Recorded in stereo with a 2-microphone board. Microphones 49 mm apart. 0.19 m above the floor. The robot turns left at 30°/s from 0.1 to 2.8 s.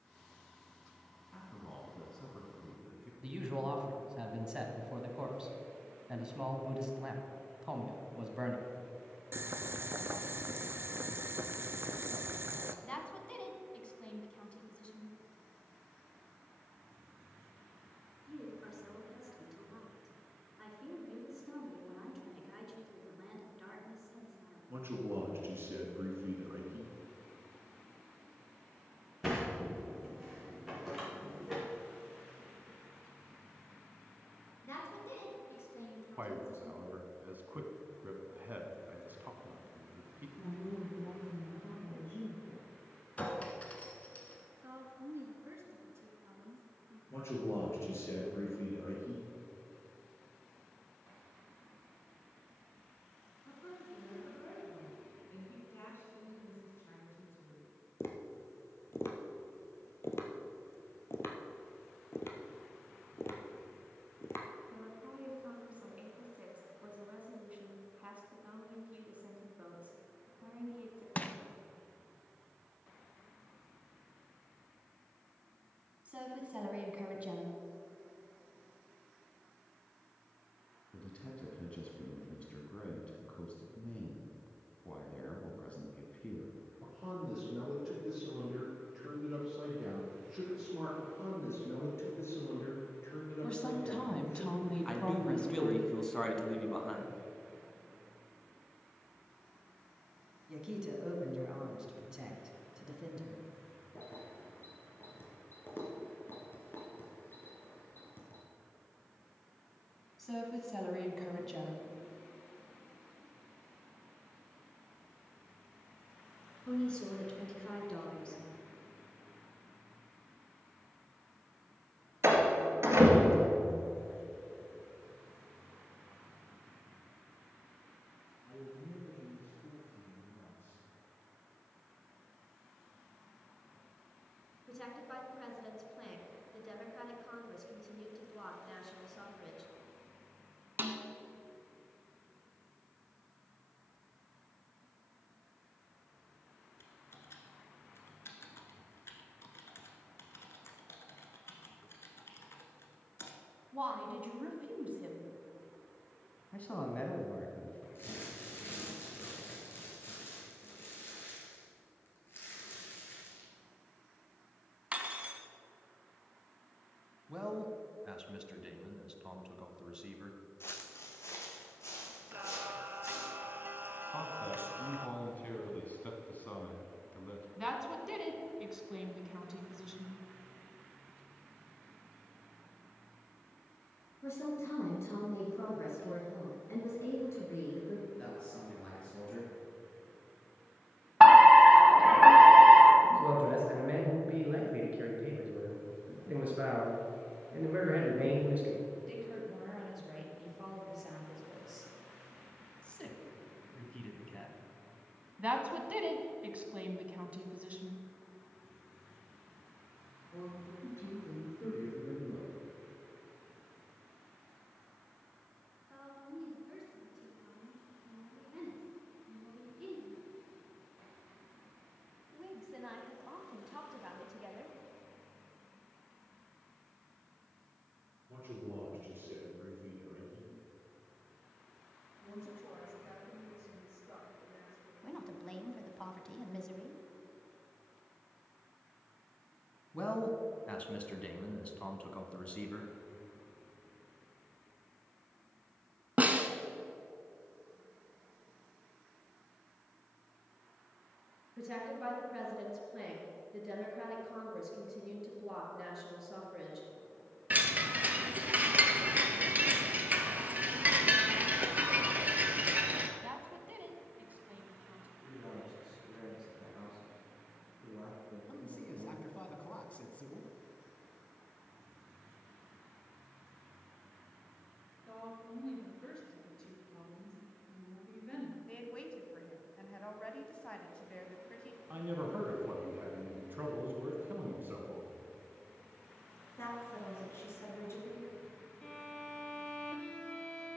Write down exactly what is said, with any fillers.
After all, the separate plea that The usual Fukuyama offerings had been set before the corpse, and a small Buddhist lamp, Tomyo, was burning. That's what did it, exclaimed the county physician. You are so accustomed to light. I feel really stumble when I'm trying to guide you through the land of darkness and silence. Much obliged, you said briefly to Reiki. That's what did it, explained the county Fires, physician. however, as quick to grip the head I just talked about and repeat. Oh, only the first of the two problems. Much obliged, you said briefly to Reiki. A particular aversion. And he dashed into Missus Chatterton's room. The Lafayette Congress on April fifth was a resolution passed with only a few dissenting votes, declaring the Served with celery and currant jelly. The detective had just been with Mister Gray to the coast of Maine. Why there will presently appear. Upon this, Nellie took the cylinder, turned it upside down, shook it smart. Upon this, Nellie took the cylinder, turned it upside down. For some time, Tom made I progress. I do really feel sorry to leave you behind. Yakita opened her arms to protect, to defend her. Served with celery and currant jelly. Pony sold at twenty-five dollars. I was managing the school team in months. Protected by the president's plank, the Democratic Congress continued to block national suffrage. Why did you refuse him? I saw a metal working. Well, asked Mister Damon as Tom took off the receiver. Papa involuntarily stepped aside to let... That's what did it, exclaimed the county physician. For some time, Tom made progress toward health and was able to read a good... That was something like a soldier. Well-dressed and a man who would be likely to carry papers with him. Nothing was found. And the murder had remained a mystery. Dick heard Warner on his right, and he followed the sound of his voice. Sick, repeated the cat. That's what did it, exclaimed the county physician. On the fifteenth and thirtieth of every month. Oh, only the first of the two problems. Mary Venice, involving Indians. Wiggs and I have often talked about it together. Much obliged, you said briefly to Reiki. Once or twice, Captain Wilson would stop and ask for... We're not to blame for the poverty and misery. Well, asked Mister Damon as Tom took off the receiver. Protected by the president's plank, the Democratic Congress continued to block national suffrage. That's what did it, exclaimed the county. Three dollars squares at the house. Your wife will... Come and see us after five o'clock, said Sybil. Solved only the first of the two problems. Moby Venom. They had waited for him and had already decided to bear the pretty... I never heard of one having any troubles worth killing himself over. That settles it, she said rigidly.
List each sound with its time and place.
1.3 s a man speaking: 45° left, 1.5 m; by 3.1 s straight ahead, 1.5 m
3.2 s a man speaking: 15° right (ahead or behind), 1.6 m
9.3 s boiling: 55° right (ahead or behind), 0.6 m
12.8 s a woman speaking: 25° left (ahead or behind), 1.5 m
18.3 s a woman speaking: centre (ahead or behind), 3 m
24.7 s a man speaking: 55° right (ahead or behind), 2 m
29.2 s a sliding door: centre (ahead or behind), 2.5 m
34.6 s a woman speaking: 65° left (ahead or behind), 2.5 m
36.2 s a man speaking: 40° right (ahead or behind), 1.3 m
40.4 s a woman speaking: 45° left (ahead or behind), 2.5 m
43.2 s a clink: 30° left (ahead or behind), 1.4 m
44.6 s a woman speaking: 60° right (ahead or behind), 2.5 m
47.1 s a man speaking: 70° left (ahead or behind), 3.5 m
53.5 s a woman speaking: 55° left (ahead or behind), 2 m
58.0 s tapping: 65° left (ahead or behind), 1.1 m
64.7 s a woman speaking: 30° right (ahead or behind), 2 m
71.2 s crushing: 35° left (ahead or behind), 0.7 m
76.0 s a woman speaking: 30° right (ahead or behind), 1.6 m
80.9 s a man speaking: 25° left (ahead or behind), 1.3 m
86.8 s a man speaking: 5° right (ahead or behind), 3 m
91.0 s a man speaking: 65° left (ahead or behind), 3 m
93.4 s a woman speaking: 20° left (ahead or behind), 1.3 m
94.8 s a man speaking: 10° left (ahead or behind), 1.5 m
100.5 s a man speaking: 15° right (ahead or behind), 1.8 m
104.0 s keys jangling: 45° left (ahead or behind), 2 m
110.2 s a woman speaking: 5° left (ahead or behind), 1.4 m
116.6 s a woman speaking: 20° left (ahead or behind), 2.5 m
122.2 s a door slam: 65° right (ahead or behind), 2 m
128.4 s a man speaking: 50° left (ahead or behind), 2 m
134.7 s a woman speaking: 5° left (ahead or behind), 2.0 m
140.8 s a snare drum: 50° right (ahead or behind), 1.2 m
146.8 s typing on a keyboard: 65° left (ahead or behind), 1.3 m
153.7 s a woman speaking: 30° right (ahead or behind), 1.7 m
156.5 s a man speaking: 30° left (ahead or behind), 1.3 m
157.9 s crumpling: 50° left (ahead or behind), 3 m
164.9 s cutlery clinking: 30° right (ahead or behind), 1.1 m
167.3 s a man speaking: 15° right (ahead or behind), 1.1 m
170.6 s footsteps: 60° left (ahead or behind), 1.3 m; by 173.3 s 85° left, 5 m
172.3 s singing: 50° right (ahead or behind), 0.6 m
174.1 s a man speaking: 40° left (ahead or behind), 1.3 m
177.6 s a woman speaking: 10° right (ahead or behind), 1.8 m
184.2 s a woman speaking: 70° left (ahead or behind), 2.5 m
188.2 s a man speaking: 25° left (ahead or behind), 3.5 m
191.2 s a fire alarm: 5° right (ahead or behind), 2.5 m
193.0 s a man speaking: 30° right (ahead or behind), 3 m
199.1 s a woman speaking: 5° right (ahead or behind), 3.5 m
202.8 s a man speaking: 20° left (ahead or behind), 1.5 m
205.4 s a woman speaking: 30° right (ahead or behind), 1.1 m
210.3 s a man speaking: 65° left (ahead or behind), 3.5 m
215.9 s a woman speaking: 10° right (ahead or behind), 1.8 m
222.3 s a woman speaking: 10° right (ahead or behind), 1.0 m
228.3 s a man speaking: 50° right (ahead or behind), 4 m
232.2 s a woman speaking: 50° left (ahead or behind), 4.5 m
235.0 s a woman speaking: 15° left (ahead or behind), 1.1 m
239.9 s a man speaking: 25° left (ahead or behind), 1.4 m
246.2 s a snare drum: 35° right (ahead or behind), 1.0 m
251.6 s a woman speaking: 10° right (ahead or behind), 3.5 m
257.5 s a chime: 35° right (ahead or behind), 0.9 m
263.2 s a woman speaking: 35° right (ahead or behind), 1.2 m
265.2 s a man speaking: 10° right (ahead or behind), 3 m
268.5 s a man speaking: 30° left (ahead or behind), 1.3 m
275.1 s a woman speaking: 15° left (ahead or behind), 3.5 m
278.7 s a woman speaking: 20° left (ahead or behind), 1.3 m
281.9 s a man speaking: 40° right (ahead or behind), 2 m
286.6 s a woman speaking: 65° left (ahead or behind), 3 m
288.8 s a violin: 20° left (ahead or behind), 1.3 m